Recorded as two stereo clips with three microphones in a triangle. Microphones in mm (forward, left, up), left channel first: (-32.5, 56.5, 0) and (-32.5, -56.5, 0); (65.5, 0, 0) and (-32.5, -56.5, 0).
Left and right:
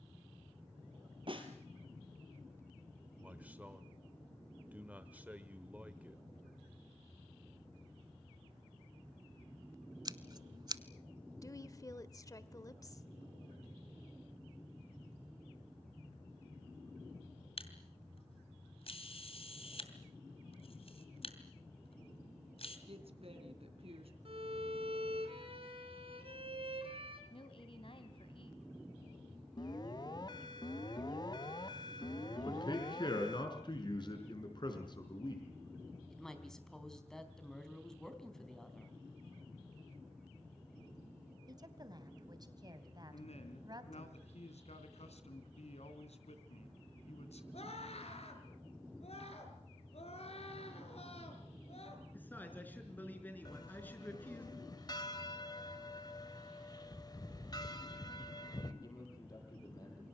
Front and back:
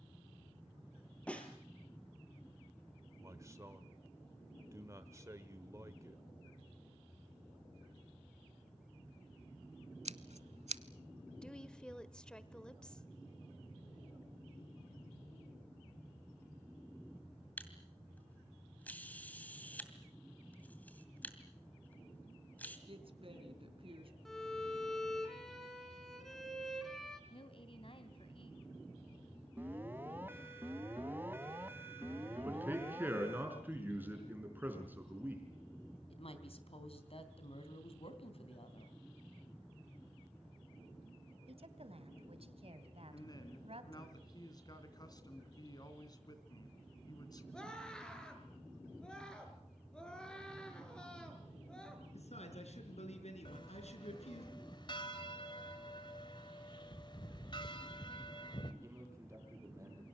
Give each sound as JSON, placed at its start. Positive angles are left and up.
{"t": 1.3, "sound": "a snare drum", "azimuth_deg": -50, "distance_m": 3.5}
{"t": 3.2, "sound": "a man speaking", "azimuth_deg": -150, "distance_m": 1.2}
{"t": 10.1, "sound": "scissors", "azimuth_deg": -145, "distance_m": 0.7}
{"t": 11.4, "sound": "a woman speaking", "azimuth_deg": 105, "distance_m": 1.2}
{"t": 17.6, "sound": "a camera shutter", "azimuth_deg": 105, "distance_m": 2.5}
{"t": 22.9, "sound": "a woman speaking", "azimuth_deg": -115, "distance_m": 4.0}
{"t": 24.2, "sound": "a violin", "azimuth_deg": -60, "distance_m": 3.5}
{"t": 27.3, "sound": "a woman speaking", "azimuth_deg": 60, "distance_m": 2.0}
{"t": 29.6, "sound": "an alarm", "azimuth_deg": 140, "distance_m": 1.7}
{"t": 32.5, "sound": "a man speaking", "azimuth_deg": 135, "distance_m": 5.5}
{"t": 36.1, "sound": "a woman speaking", "azimuth_deg": 5, "distance_m": 3.5}
{"t": 41.5, "sound": "a woman speaking", "azimuth_deg": -135, "distance_m": 3.0}
{"t": 43.1, "sound": "a man speaking", "azimuth_deg": 80, "distance_m": 3.0}
{"t": 47.5, "sound": "a scream", "azimuth_deg": 110, "distance_m": 5.0}
{"t": 52.1, "sound": "a man speaking", "azimuth_deg": 15, "distance_m": 4.5}
{"t": 53.5, "sound": "a bell", "azimuth_deg": 55, "distance_m": 1.7}
{"t": 58.8, "sound": "a man speaking", "azimuth_deg": 145, "distance_m": 8.5}